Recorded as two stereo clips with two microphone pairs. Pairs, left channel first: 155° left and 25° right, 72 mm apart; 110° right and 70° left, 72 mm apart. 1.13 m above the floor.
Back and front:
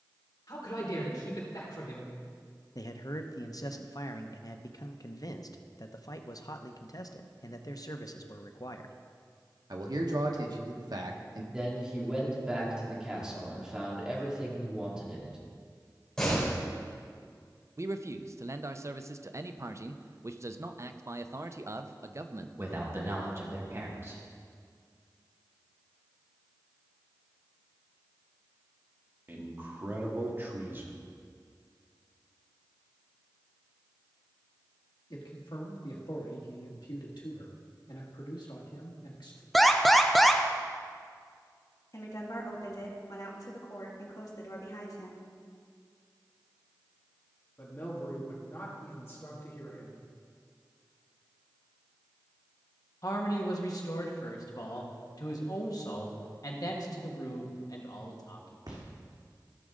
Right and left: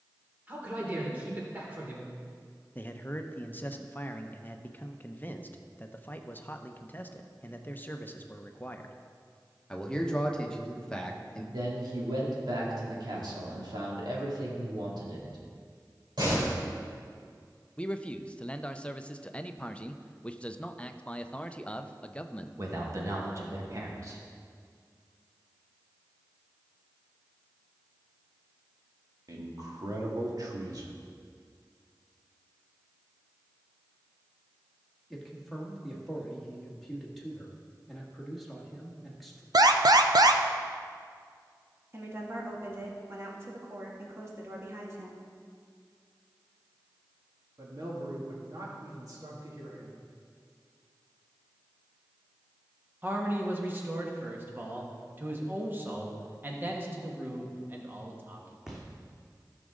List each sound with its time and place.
0.5 s a man speaking: 135° left, 3 m
2.8 s a man speaking: 175° right, 0.7 m
9.7 s a man speaking: 35° right, 1.2 m
11.5 s a man speaking: 55° left, 2.5 m
16.2 s a door slam: 75° left, 4 m
17.8 s a man speaking: 45° right, 0.5 m
22.6 s a man speaking: 25° left, 1.5 m
29.3 s a man speaking: 35° left, 1.9 m
35.1 s a man speaking: 160° left, 1.7 m
39.5 s an alarm: 70° left, 0.6 m
41.9 s a woman speaking: 120° left, 1.9 m
47.6 s a man speaking: 105° left, 2.5 m
53.0 s a man speaking: 130° left, 1.6 m
58.7 s footsteps: 15° right, 3 m